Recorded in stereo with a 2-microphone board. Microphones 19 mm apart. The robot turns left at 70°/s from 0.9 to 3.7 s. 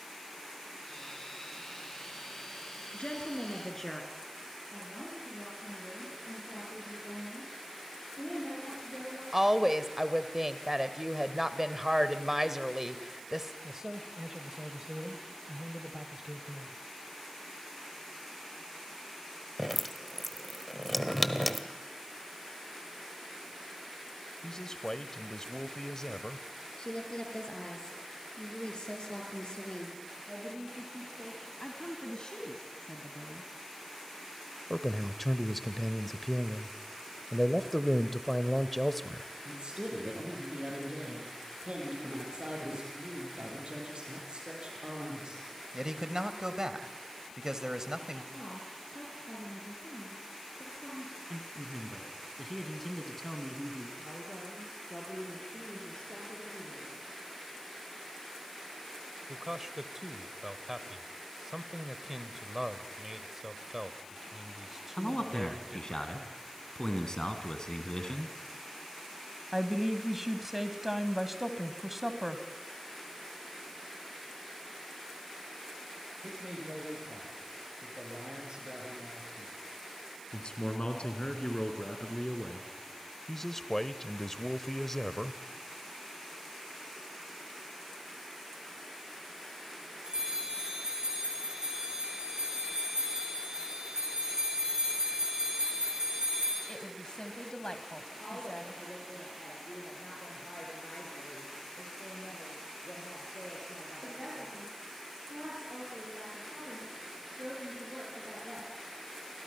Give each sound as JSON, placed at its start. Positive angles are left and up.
{"t": 2.9, "sound": "a woman speaking", "azimuth_deg": 75, "distance_m": 3.5}
{"t": 4.7, "sound": "a woman speaking", "side_deg": 80, "distance_m": 8.0}
{"t": 9.3, "sound": "a woman speaking", "side_deg": -15, "distance_m": 1.1}
{"t": 13.6, "sound": "a man speaking", "side_deg": -35, "distance_m": 1.5}
{"t": 19.6, "sound": "dripping", "side_deg": 5, "distance_m": 1.2}
{"t": 24.4, "sound": "a man speaking", "side_deg": 30, "distance_m": 1.0}
{"t": 26.8, "sound": "a woman speaking", "side_deg": 60, "distance_m": 5.5}
{"t": 30.3, "sound": "a woman speaking", "side_deg": -30, "distance_m": 6.0}
{"t": 31.6, "sound": "a woman speaking", "side_deg": 50, "distance_m": 1.9}
{"t": 34.7, "sound": "a man speaking", "side_deg": 10, "distance_m": 0.9}
{"t": 39.5, "sound": "a woman speaking", "side_deg": -70, "distance_m": 9.5}
{"t": 45.7, "sound": "a man speaking", "side_deg": -35, "distance_m": 1.6}
{"t": 48.3, "sound": "a woman speaking", "side_deg": 70, "distance_m": 5.0}
{"t": 51.3, "sound": "a man speaking", "side_deg": 5, "distance_m": 2.5}
{"t": 54.0, "sound": "a woman speaking", "side_deg": 50, "distance_m": 7.5}
{"t": 59.3, "sound": "a man speaking", "side_deg": -20, "distance_m": 1.2}
{"t": 65.0, "sound": "a man speaking", "side_deg": 45, "distance_m": 2.5}
{"t": 69.5, "sound": "a woman speaking", "side_deg": -15, "distance_m": 1.5}
{"t": 76.2, "sound": "a man speaking", "side_deg": -55, "distance_m": 7.5}
{"t": 80.3, "sound": "a man speaking", "side_deg": 60, "distance_m": 3.0}
{"t": 83.3, "sound": "a man speaking", "side_deg": 20, "distance_m": 0.9}
{"t": 90.0, "sound": "a bell", "side_deg": -45, "distance_m": 9.5}
{"t": 96.7, "sound": "a woman speaking", "side_deg": 55, "distance_m": 1.7}
{"t": 98.2, "sound": "a woman speaking", "side_deg": 50, "distance_m": 4.5}
{"t": 104.0, "sound": "a woman speaking", "side_deg": -15, "distance_m": 7.0}